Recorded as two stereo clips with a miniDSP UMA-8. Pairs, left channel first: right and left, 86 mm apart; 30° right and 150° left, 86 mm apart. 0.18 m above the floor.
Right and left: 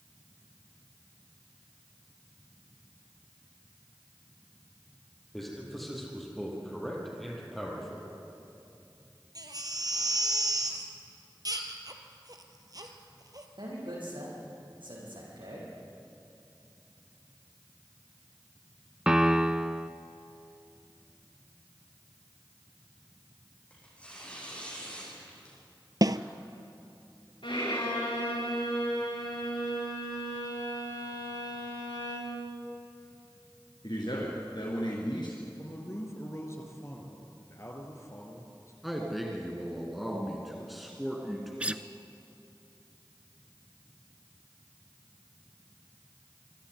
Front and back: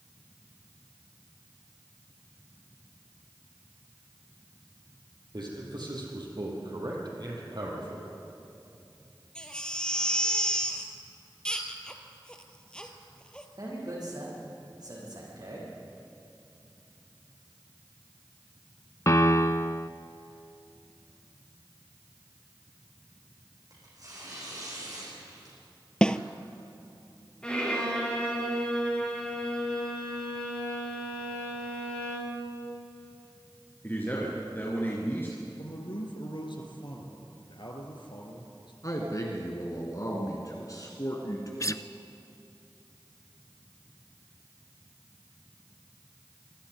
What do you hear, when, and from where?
5.3 s a man speaking: straight behind, 6 m
9.3 s a baby crying: 50° left, 1.9 m
13.6 s a man speaking: 110° left, 8 m
19.1 s a piano: 10° left, 0.6 m
23.7 s tearing paper: 165° right, 6.5 m
26.0 s a snare drum: 50° left, 0.8 m
27.4 s a violin: 110° right, 9 m
33.8 s a man speaking: 95° right, 3 m
35.6 s a man speaking: 35° right, 3 m
38.8 s a man speaking: straight ahead, 2.5 m
41.6 s a guitar: 15° left, 0.7 m